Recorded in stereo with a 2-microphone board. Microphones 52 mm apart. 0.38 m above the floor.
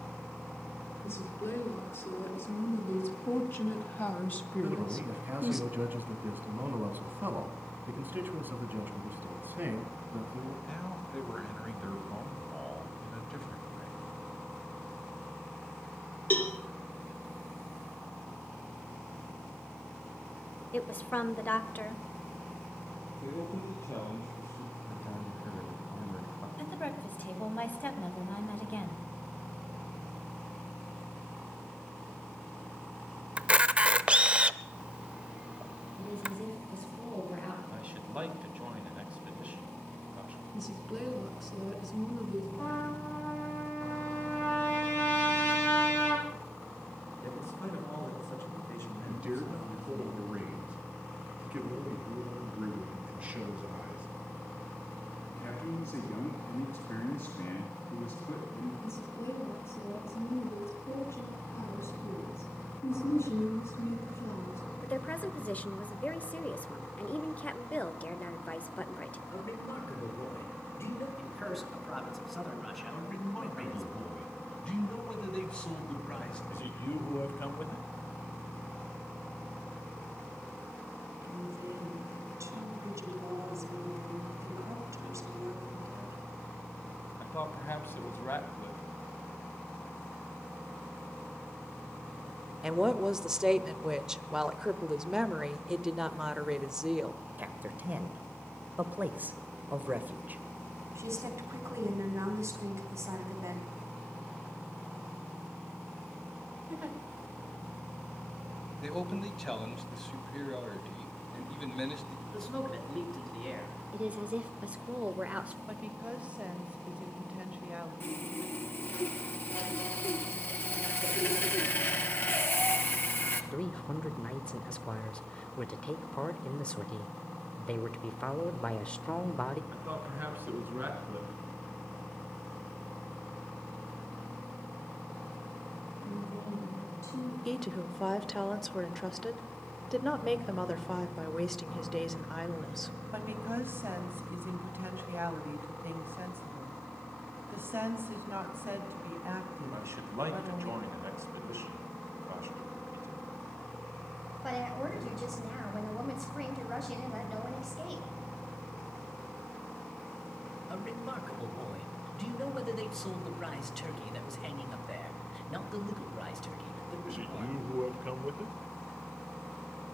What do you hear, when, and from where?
1.0 s a woman speaking: 60° left (ahead or behind), 5.5 m; by 5.6 s 10° right (ahead or behind), 1.3 m
4.6 s a man speaking: 40° right (ahead or behind), 2.5 m
10.6 s a man speaking: 15° left (ahead or behind), 2.5 m
16.3 s a cowbell: 40° left (ahead or behind), 2.5 m
20.7 s a woman speaking: 35° left (ahead or behind), 1.1 m
23.2 s a man speaking: 60° left (ahead or behind), 8 m
24.9 s a man speaking: 35° left (ahead or behind), 2.5 m
26.6 s a woman speaking: 35° left (ahead or behind), 2 m
33.4 s a camera shutter: 25° right (ahead or behind), 0.7 m
36.0 s a woman speaking: 25° left (ahead or behind), 7 m
37.7 s a man speaking: 25° right (ahead or behind), 3 m
40.5 s a woman speaking: centre (ahead or behind), 4.5 m
42.6 s a trumpet: 35° left (ahead or behind), 9 m
47.2 s a man speaking: 55° left (ahead or behind), 5 m
49.0 s a man speaking: 25° right (ahead or behind), 5.5 m
55.3 s a man speaking: 60° left (ahead or behind), 4 m
58.8 s a woman speaking: 65° left (ahead or behind), 8.5 m
64.8 s a woman speaking: 30° left (ahead or behind), 1.0 m
69.3 s a man speaking: 65° left (ahead or behind), 6 m
71.2 s a man speaking: centre (ahead or behind), 3.5 m
72.9 s a man speaking: 20° left (ahead or behind), 4 m
76.5 s a man speaking: 50° left (ahead or behind), 2.5 m
81.2 s a woman speaking: 75° right (ahead or behind), 4.5 m
87.2 s a man speaking: 50° left (ahead or behind), 1.9 m
92.6 s a woman speaking: 15° right (ahead or behind), 0.9 m
97.4 s a man speaking: 35° right (ahead or behind), 1.5 m
101.0 s a woman speaking: 65° right (ahead or behind), 3.5 m
106.7 s a giggle: 35° right (ahead or behind), 2.5 m
108.8 s a man speaking: 10° left (ahead or behind), 1.9 m
112.3 s a man speaking: 5° left (ahead or behind), 5 m
113.9 s a woman speaking: 30° right (ahead or behind), 0.9 m
115.7 s a woman speaking: 25° right (ahead or behind), 1.4 m
118.0 s sawing: 40° left (ahead or behind), 1.5 m
123.5 s a man speaking: 20° left (ahead or behind), 0.9 m
129.7 s a man speaking: 40° right (ahead or behind), 4 m
136.0 s a woman speaking: 70° left (ahead or behind), 3.5 m
137.4 s a woman speaking: 5° left (ahead or behind), 1.0 m
143.1 s a woman speaking: 50° right (ahead or behind), 3 m
149.7 s a man speaking: 65° right (ahead or behind), 2.5 m
154.4 s a woman speaking: 5° left (ahead or behind), 2.5 m
160.7 s a man speaking: 10° left (ahead or behind), 2.5 m
167.1 s a man speaking: 30° right (ahead or behind), 1.1 m